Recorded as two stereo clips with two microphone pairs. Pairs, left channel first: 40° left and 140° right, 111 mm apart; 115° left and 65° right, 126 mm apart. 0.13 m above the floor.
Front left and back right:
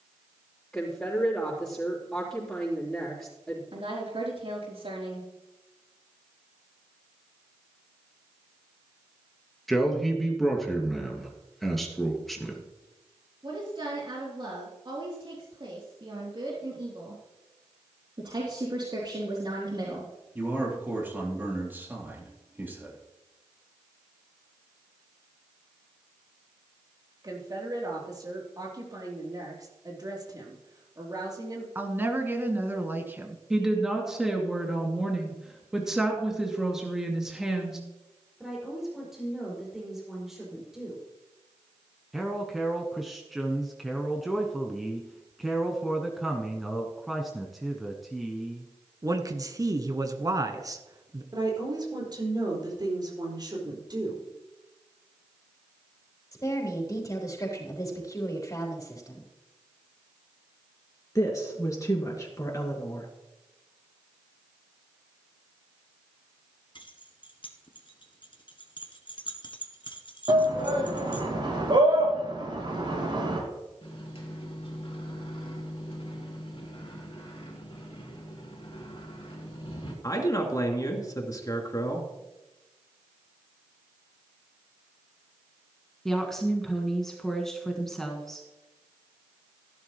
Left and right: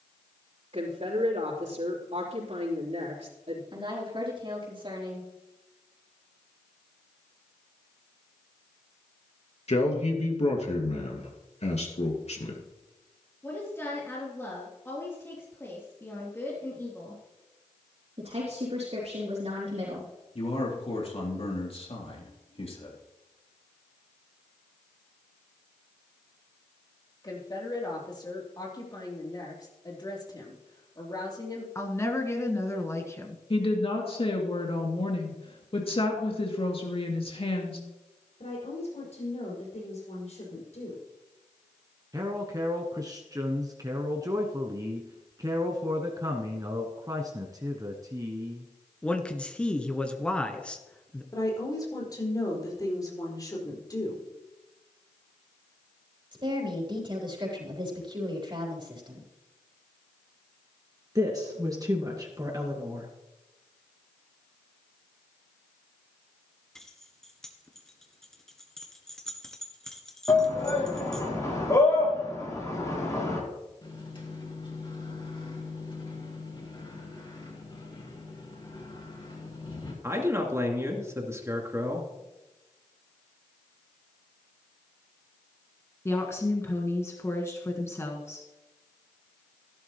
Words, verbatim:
Confederate officer occupying the next. Ad- and I have heard a tale concerning. Shall he be brought here, ma'am? Asked Rokesmith. What is done out of love always takes place beyond good and evil. The typed superscription was non-committal. You are, of course, on Bernard's side, he said. Confederate officer occupying the next addressed him, arousing him. I'll never get another like him. He did not say a word all morning, but sat with his rosary in his hands. But I always want to know the things one shouldn't do. Carol, carol, Christians, carol joyfully, carol for the coming of Christ's nativity. One could see he was wise. But I always want to know the things one shouldn't do. Spare me a detailed description of his peculiar traveling system. This was too much for Eleanor. I do not blame you, said the Scarecrow. The oxen and ponies foraged for themselves.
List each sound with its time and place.
0.7 s a woman speaking: 40° right, 4 m
3.7 s a woman speaking: 110° right, 5 m
9.7 s a man speaking: 130° left, 2.5 m
13.4 s a woman speaking: 175° right, 3 m
18.2 s a woman speaking: 95° right, 4 m
20.4 s a man speaking: 150° left, 3.5 m
27.2 s a woman speaking: 170° left, 3.5 m
31.8 s a woman speaking: 165° left, 1.6 m
33.5 s a woman speaking: 135° left, 2.5 m
38.4 s a woman speaking: 135° left, 5 m
42.1 s a man speaking: 50° right, 1.2 m
49.0 s a man speaking: 170° right, 1.2 m
51.3 s a woman speaking: 175° left, 4.5 m
56.3 s a woman speaking: 15° right, 4 m
61.1 s a woman speaking: 10° right, 2 m
66.8 s keys jangling: 30° left, 1.4 m
70.3 s a shout: straight behind, 5 m
73.8 s a microwave: 70° left, 3 m
80.0 s a man speaking: 5° right, 2.5 m
86.0 s a woman speaking: 120° left, 1.5 m